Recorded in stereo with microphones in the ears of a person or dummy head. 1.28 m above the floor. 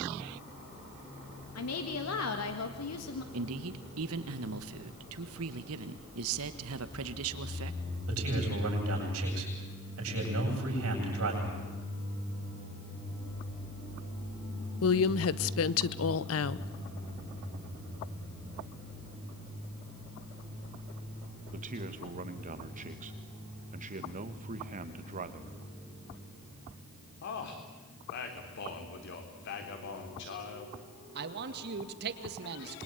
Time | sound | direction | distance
1.6 | a woman speaking | 85° left | 1.6 m
3.3 | a man speaking | 75° right (ahead or behind) | 1.8 m
8.1 | a man speaking | 80° right | 8 m
14.8 | a woman speaking | 75° left (ahead or behind) | 0.9 m
21.5 | a man speaking | 40° right (ahead or behind) | 1.7 m
27.2 | a man speaking | 60° left (ahead or behind) | 4 m
31.1 | a man speaking | 60° right (ahead or behind) | 2 m